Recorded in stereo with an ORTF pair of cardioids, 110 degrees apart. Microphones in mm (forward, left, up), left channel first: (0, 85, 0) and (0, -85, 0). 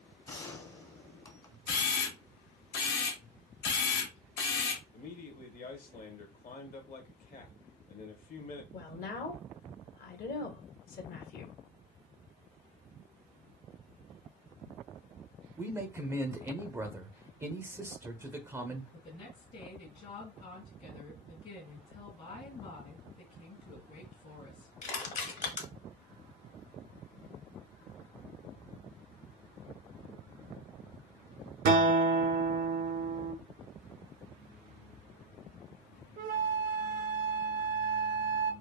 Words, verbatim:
Immediately the Icelander climbed up like a cat, and in a few minutes... Well, now, I don't know, said Matthew. We may commend any brother, any sister to the common... But the next day they jogged on together again until by and by they came to a great forest.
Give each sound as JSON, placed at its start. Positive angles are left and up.
{"t": 0.3, "sound": "a gunshot", "azimuth_deg": 20, "distance_m": 1.1}
{"t": 1.7, "sound": "a camera shutter", "azimuth_deg": 70, "distance_m": 1.6}
{"t": 4.9, "sound": "a man speaking", "azimuth_deg": 50, "distance_m": 1.4}
{"t": 8.7, "sound": "a woman speaking", "azimuth_deg": 55, "distance_m": 1.5}
{"t": 15.6, "sound": "a man speaking", "azimuth_deg": -15, "distance_m": 0.7}
{"t": 18.9, "sound": "a woman speaking", "azimuth_deg": 40, "distance_m": 1.6}
{"t": 24.8, "sound": "crushing", "azimuth_deg": 45, "distance_m": 1.3}
{"t": 31.6, "sound": "a guitar", "azimuth_deg": -65, "distance_m": 0.8}
{"t": 36.2, "sound": "a flute", "azimuth_deg": -50, "distance_m": 0.7}